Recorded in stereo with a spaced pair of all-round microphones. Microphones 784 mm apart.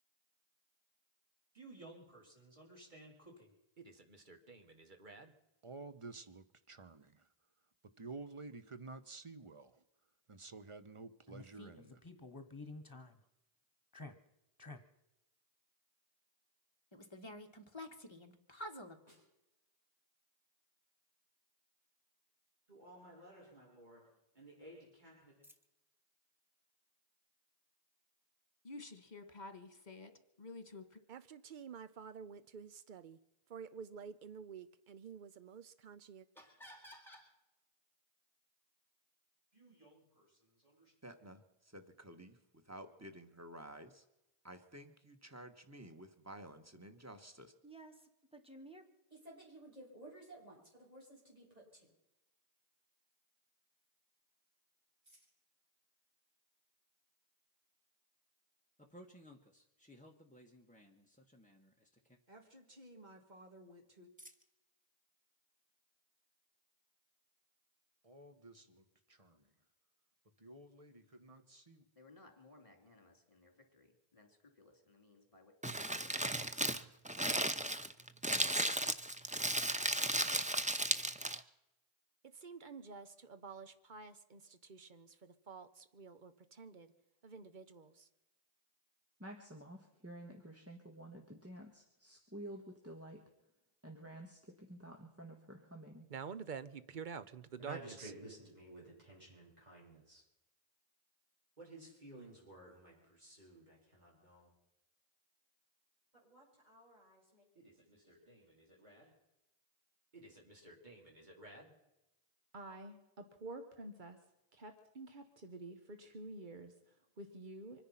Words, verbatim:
Few young persons understand cooking. It isn't Mister Damon, is it, Rad? All this looked charming, but the old lady could not see well, and so had no pleasure in it. The feet of the people were beating time. Tramp, tramp. It was the very complexity and puzzle of... To all my letters, my lord, and the aide-de-camp had... You should hear Patty say it, really to a... After tea, my father went to his study, for it was late in the week, and he was a most conscientious... Few young persons understand... Fetnah, said the Caliph, without bidding her rise, I think you charge me with violence and injustice. Yes, but Jameer... He said that he would give orders at once for the horses to be put to. Approaching Uncas, she held the blazing brand in such a manner as to... After tea, my father went to... All this looked charming, but the old lady could not see... They were not more magnanimous in their victory than scrupulous in the means by which... It seemed unjust to abolish pious institutions for the faults, real or pretended, of individuals. Maximov, hearing that Grushenka wanted to dance, squealed with delight and ran skipping about in front of her, humming. Now and then he peered out into the darkness. The magistrate listened to me with attention and kindness. What his feelings were whom I pursued, I cannot know. But what to our eyes may... It isn't Mister Damon, is it, Rad? It isn't Mister Damon, is it, Rad? I, a poor princess, kept in captivity for two years, with you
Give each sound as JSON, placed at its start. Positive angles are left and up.
{"t": 1.6, "sound": "a man speaking", "side_deg": -45, "distance_m": 4.0}
{"t": 3.8, "sound": "a man speaking", "side_deg": -85, "distance_m": 1.8}
{"t": 5.6, "sound": "a man speaking", "side_deg": -40, "distance_m": 0.9}
{"t": 11.3, "sound": "a man speaking", "side_deg": 25, "distance_m": 1.0}
{"t": 16.9, "sound": "a woman speaking", "side_deg": 35, "distance_m": 1.6}
{"t": 19.1, "sound": "a snare drum", "side_deg": -55, "distance_m": 7.0}
{"t": 22.7, "sound": "a woman speaking", "side_deg": -75, "distance_m": 5.5}
{"t": 25.4, "sound": "a dropped coin", "side_deg": -5, "distance_m": 1.4}
{"t": 28.6, "sound": "a woman speaking", "side_deg": 65, "distance_m": 1.6}
{"t": 31.1, "sound": "a woman speaking", "side_deg": -80, "distance_m": 0.8}
{"t": 36.4, "sound": "laughter", "side_deg": 5, "distance_m": 3.5}
{"t": 39.5, "sound": "a man speaking", "side_deg": -50, "distance_m": 10.0}
{"t": 41.0, "sound": "a man speaking", "side_deg": -20, "distance_m": 1.4}
{"t": 47.6, "sound": "a woman speaking", "side_deg": -5, "distance_m": 1.8}
{"t": 49.1, "sound": "a woman speaking", "side_deg": -55, "distance_m": 7.0}
{"t": 55.0, "sound": "a dropped coin", "side_deg": -55, "distance_m": 8.5}
{"t": 58.8, "sound": "a man speaking", "side_deg": 10, "distance_m": 1.4}
{"t": 62.3, "sound": "a woman speaking", "side_deg": -70, "distance_m": 2.0}
{"t": 64.2, "sound": "a dropped coin", "side_deg": -10, "distance_m": 1.4}
{"t": 68.0, "sound": "a man speaking", "side_deg": -45, "distance_m": 1.9}
{"t": 72.0, "sound": "a man speaking", "side_deg": 45, "distance_m": 3.0}
{"t": 75.6, "sound": "crumpling", "side_deg": -10, "distance_m": 0.6}
{"t": 82.2, "sound": "a woman speaking", "side_deg": -75, "distance_m": 1.3}
{"t": 89.2, "sound": "a woman speaking", "side_deg": -20, "distance_m": 1.6}
{"t": 96.1, "sound": "a man speaking", "side_deg": -75, "distance_m": 1.0}
{"t": 97.6, "sound": "a man speaking", "side_deg": -60, "distance_m": 9.0}
{"t": 101.6, "sound": "a man speaking", "side_deg": -70, "distance_m": 6.5}
{"t": 106.1, "sound": "a woman speaking", "side_deg": -65, "distance_m": 7.0}
{"t": 107.5, "sound": "a man speaking", "side_deg": -40, "distance_m": 3.5}
{"t": 110.1, "sound": "a man speaking", "side_deg": -75, "distance_m": 4.0}
{"t": 112.5, "sound": "a woman speaking", "side_deg": -85, "distance_m": 1.4}